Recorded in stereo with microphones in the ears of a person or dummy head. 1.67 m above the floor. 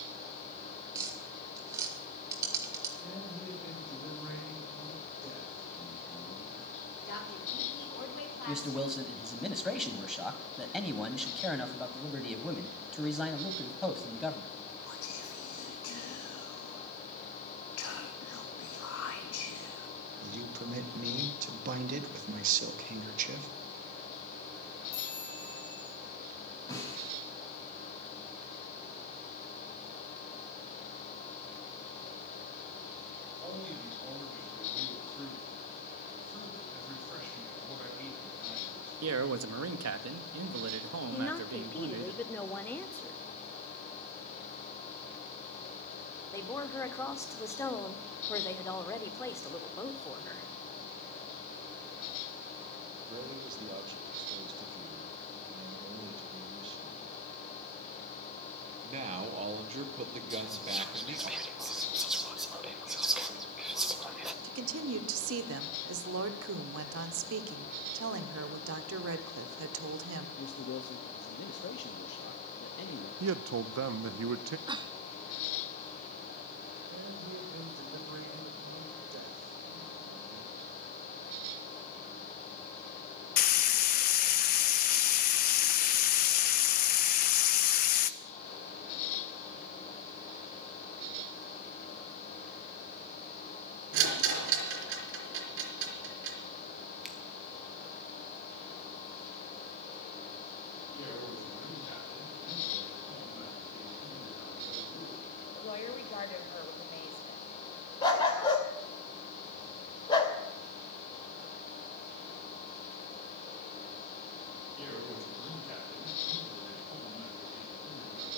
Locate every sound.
0.9 s tapping: 20° right (ahead or behind), 2 m
3.0 s a man speaking: centre (ahead or behind), 6.5 m
7.0 s a woman speaking: 50° left (ahead or behind), 5 m
8.5 s a man speaking: 5° left (ahead or behind), 1.3 m
14.9 s whispering: 75° left (ahead or behind), 1.2 m
20.2 s a man speaking: 50° right (ahead or behind), 1.5 m
24.9 s a chime: 30° left (ahead or behind), 6.5 m
26.7 s a snare drum: 20° left (ahead or behind), 5.5 m
33.4 s a man speaking: 5° left (ahead or behind), 8 m
39.0 s a man speaking: 80° right, 0.9 m
41.1 s a woman speaking: 10° left (ahead or behind), 1.0 m
46.3 s a woman speaking: 15° left (ahead or behind), 1.2 m
53.1 s a man speaking: 30° right (ahead or behind), 2 m
58.8 s a man speaking: 35° right (ahead or behind), 1.5 m
60.3 s whispering: 5° right (ahead or behind), 1.1 m
64.4 s a woman speaking: 70° right (ahead or behind), 1.2 m
70.4 s a man speaking: 65° left (ahead or behind), 1.1 m
73.2 s a man speaking: 80° right, 0.6 m
74.7 s a cough: 25° right (ahead or behind), 0.8 m
76.9 s a man speaking: 75° right (ahead or behind), 2.0 m
83.4 s frying: 45° left (ahead or behind), 0.7 m
93.9 s a rattle: 70° right (ahead or behind), 5 m
97.0 s a finger snap: centre (ahead or behind), 1.7 m
100.9 s a man speaking: 40° left (ahead or behind), 9.5 m
105.5 s a woman speaking: 45° left (ahead or behind), 2.5 m
108.0 s a dog barking: 25° left (ahead or behind), 3 m
114.8 s a man speaking: centre (ahead or behind), 8.5 m